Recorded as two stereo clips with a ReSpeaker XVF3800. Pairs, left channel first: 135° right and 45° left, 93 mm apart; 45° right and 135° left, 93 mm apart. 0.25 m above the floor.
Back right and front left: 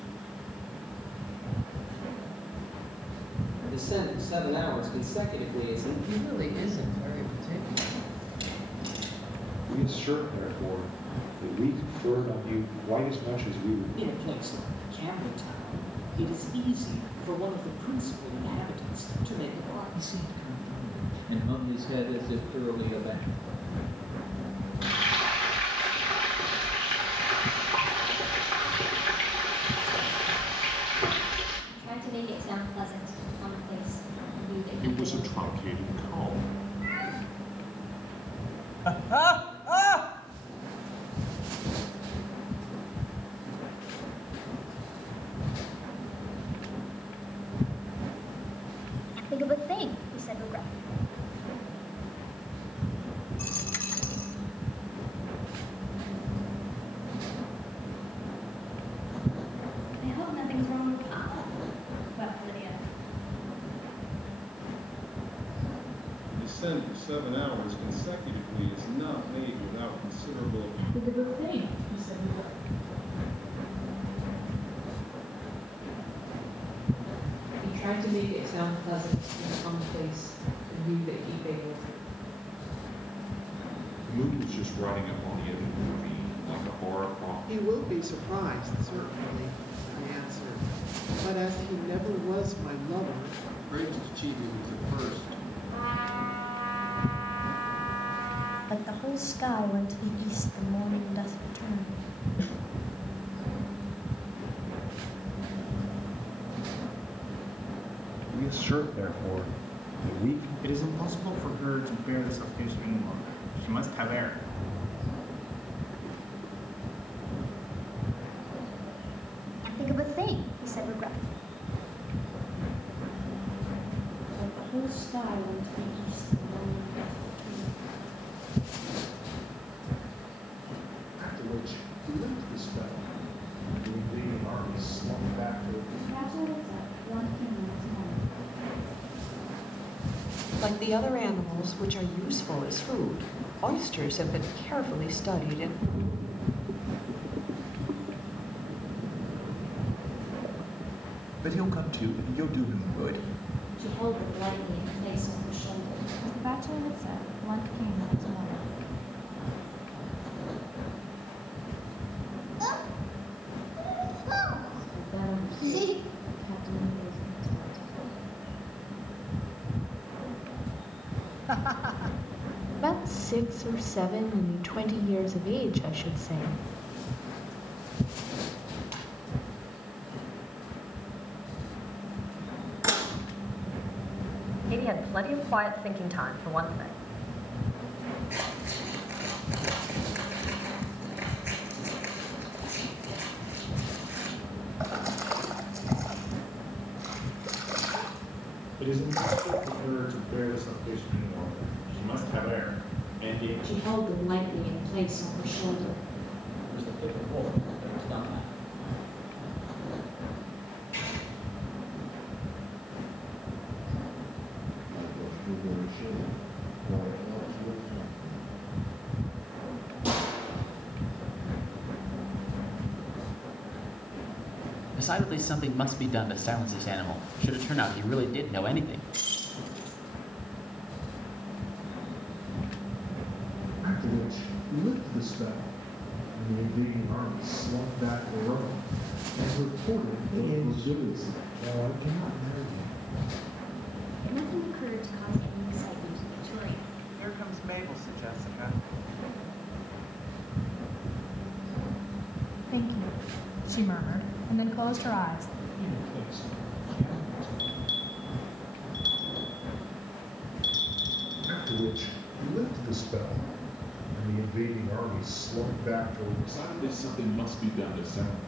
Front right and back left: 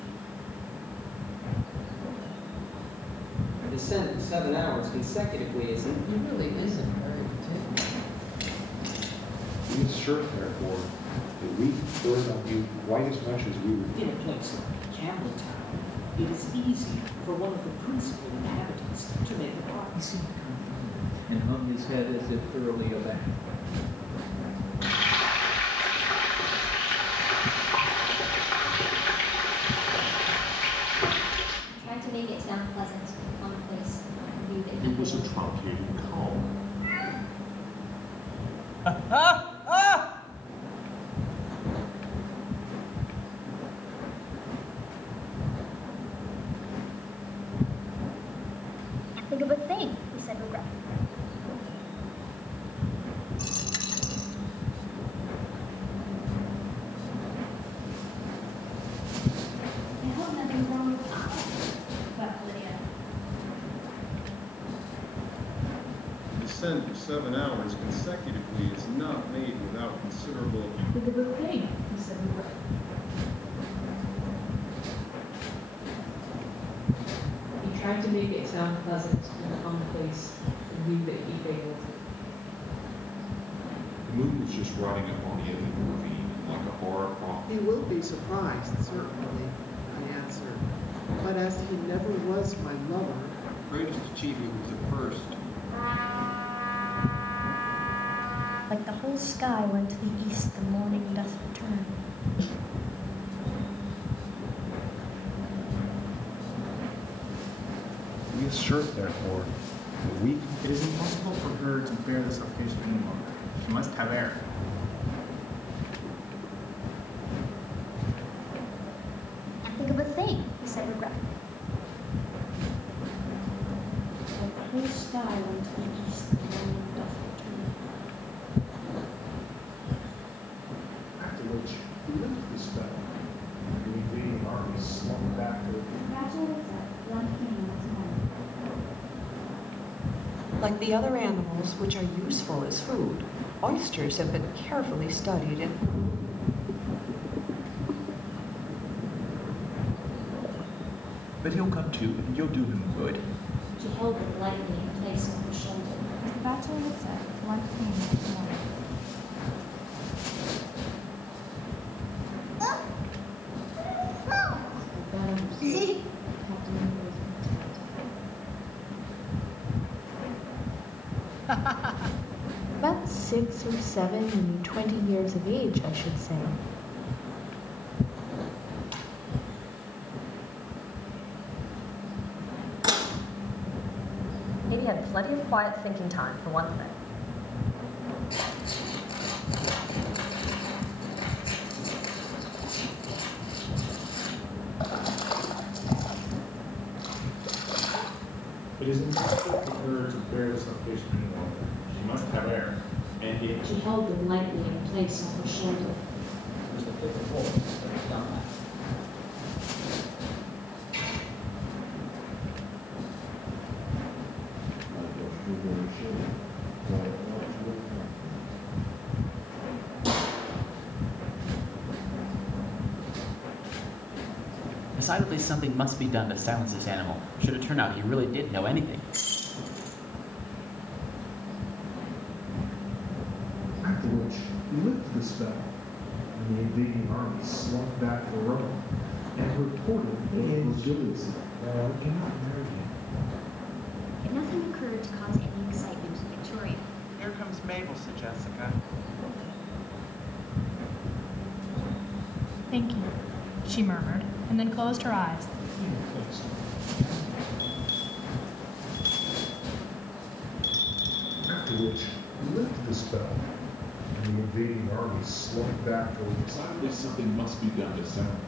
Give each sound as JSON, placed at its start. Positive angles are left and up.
{"t": 3.6, "sound": "a man speaking", "azimuth_deg": 65, "distance_m": 5.5}
{"t": 6.1, "sound": "a woman speaking", "azimuth_deg": -5, "distance_m": 3.0}
{"t": 7.8, "sound": "a camera shutter", "azimuth_deg": 60, "distance_m": 5.0}
{"t": 9.7, "sound": "a man speaking", "azimuth_deg": 25, "distance_m": 5.0}
{"t": 14.0, "sound": "a man speaking", "azimuth_deg": 25, "distance_m": 5.5}
{"t": 19.9, "sound": "a man speaking", "azimuth_deg": 85, "distance_m": 3.5}
{"t": 24.8, "sound": "frying", "azimuth_deg": 15, "distance_m": 8.5}
{"t": 31.7, "sound": "a woman speaking", "azimuth_deg": 20, "distance_m": 6.0}
{"t": 34.8, "sound": "a man speaking", "azimuth_deg": 130, "distance_m": 2.5}
{"t": 36.8, "sound": "a cat meowing", "azimuth_deg": -10, "distance_m": 7.0}
{"t": 38.9, "sound": "a scream", "azimuth_deg": -105, "distance_m": 1.0}
{"t": 49.2, "sound": "a woman speaking", "azimuth_deg": 175, "distance_m": 0.9}
{"t": 53.4, "sound": "a dropped coin", "azimuth_deg": -65, "distance_m": 0.7}
{"t": 60.0, "sound": "a woman speaking", "azimuth_deg": 145, "distance_m": 6.0}
{"t": 66.3, "sound": "a man speaking", "azimuth_deg": 45, "distance_m": 3.5}
{"t": 70.8, "sound": "a woman speaking", "azimuth_deg": 45, "distance_m": 3.5}
{"t": 77.6, "sound": "a woman speaking", "azimuth_deg": 15, "distance_m": 5.0}
{"t": 84.1, "sound": "a man speaking", "azimuth_deg": 145, "distance_m": 5.0}
{"t": 87.5, "sound": "a woman speaking", "azimuth_deg": 10, "distance_m": 3.0}
{"t": 93.6, "sound": "a man speaking", "azimuth_deg": 25, "distance_m": 2.5}
{"t": 95.7, "sound": "a trumpet", "azimuth_deg": 85, "distance_m": 5.5}
{"t": 98.7, "sound": "a woman speaking", "azimuth_deg": -175, "distance_m": 1.5}
{"t": 102.4, "sound": "a snare drum", "azimuth_deg": -65, "distance_m": 0.6}
{"t": 108.3, "sound": "a man speaking", "azimuth_deg": 25, "distance_m": 1.0}
{"t": 110.6, "sound": "a man speaking", "azimuth_deg": 105, "distance_m": 2.0}
{"t": 114.5, "sound": "a splash", "azimuth_deg": 15, "distance_m": 8.5}
{"t": 119.6, "sound": "a woman speaking", "azimuth_deg": 0, "distance_m": 1.7}
{"t": 124.4, "sound": "a woman speaking", "azimuth_deg": 120, "distance_m": 6.5}
{"t": 131.2, "sound": "a man speaking", "azimuth_deg": 20, "distance_m": 8.5}
{"t": 135.9, "sound": "a woman speaking", "azimuth_deg": 20, "distance_m": 4.5}
{"t": 140.6, "sound": "a woman speaking", "azimuth_deg": 180, "distance_m": 1.2}
{"t": 145.8, "sound": "a splash", "azimuth_deg": 65, "distance_m": 0.6}
{"t": 151.4, "sound": "a man speaking", "azimuth_deg": 80, "distance_m": 2.0}
{"t": 153.8, "sound": "a woman speaking", "azimuth_deg": 140, "distance_m": 6.0}
{"t": 156.2, "sound": "a woman speaking", "azimuth_deg": 95, "distance_m": 1.9}
{"t": 162.6, "sound": "a child speaking", "azimuth_deg": 75, "distance_m": 2.0}
{"t": 164.9, "sound": "a woman speaking", "azimuth_deg": 180, "distance_m": 4.0}
{"t": 171.5, "sound": "laughter", "azimuth_deg": 55, "distance_m": 1.2}
{"t": 172.8, "sound": "a woman speaking", "azimuth_deg": -45, "distance_m": 0.9}
{"t": 178.9, "sound": "a ringtone", "azimuth_deg": 110, "distance_m": 4.0}
{"t": 182.8, "sound": "dishes clattering", "azimuth_deg": 100, "distance_m": 2.0}
{"t": 184.7, "sound": "a woman speaking", "azimuth_deg": -20, "distance_m": 1.3}
{"t": 188.3, "sound": "scissors", "azimuth_deg": -20, "distance_m": 2.5}
{"t": 194.8, "sound": "a splash", "azimuth_deg": -15, "distance_m": 1.9}
{"t": 198.8, "sound": "a man speaking", "azimuth_deg": 15, "distance_m": 7.0}
{"t": 203.6, "sound": "a woman speaking", "azimuth_deg": 145, "distance_m": 3.0}
{"t": 206.6, "sound": "a man speaking", "azimuth_deg": 5, "distance_m": 8.0}
{"t": 210.9, "sound": "writing", "azimuth_deg": 160, "distance_m": 5.5}
{"t": 214.9, "sound": "a man speaking", "azimuth_deg": 80, "distance_m": 3.5}
{"t": 220.1, "sound": "a gunshot", "azimuth_deg": 120, "distance_m": 5.0}
{"t": 225.0, "sound": "a man speaking", "azimuth_deg": 170, "distance_m": 1.2}
{"t": 229.1, "sound": "keys jangling", "azimuth_deg": 15, "distance_m": 2.5}
{"t": 233.8, "sound": "a man speaking", "azimuth_deg": 80, "distance_m": 2.5}
{"t": 240.3, "sound": "a man speaking", "azimuth_deg": 90, "distance_m": 4.5}
{"t": 244.2, "sound": "a woman speaking", "azimuth_deg": 40, "distance_m": 3.5}
{"t": 247.2, "sound": "a woman speaking", "azimuth_deg": 45, "distance_m": 1.6}
{"t": 252.7, "sound": "a woman speaking", "azimuth_deg": -130, "distance_m": 1.2}
{"t": 255.8, "sound": "a man speaking", "azimuth_deg": 120, "distance_m": 7.0}
{"t": 257.6, "sound": "a bell", "azimuth_deg": 80, "distance_m": 2.5}
{"t": 261.5, "sound": "a man speaking", "azimuth_deg": 5, "distance_m": 3.5}
{"t": 266.4, "sound": "a man speaking", "azimuth_deg": 135, "distance_m": 5.0}